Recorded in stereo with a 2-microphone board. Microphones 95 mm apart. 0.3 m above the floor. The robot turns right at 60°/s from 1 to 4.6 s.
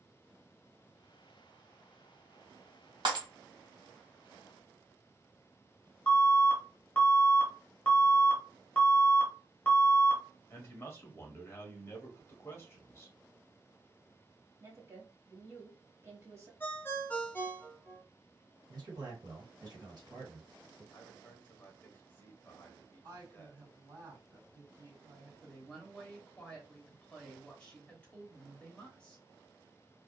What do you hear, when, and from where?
3.0 s breaking glass: 60° right (ahead or behind), 1.2 m
6.1 s an alarm: 20° left (ahead or behind), 1.1 m
10.5 s a man speaking: 25° left (ahead or behind), 1.0 m
14.6 s a woman speaking: 30° right (ahead or behind), 1.2 m
16.6 s a ringtone: 20° left (ahead or behind), 0.5 m
18.7 s a man speaking: 55° right (ahead or behind), 1.9 m
20.9 s a man speaking: 25° left (ahead or behind), 0.9 m
23.0 s a woman speaking: 40° right (ahead or behind), 1.9 m
25.4 s a woman speaking: 10° left (ahead or behind), 0.9 m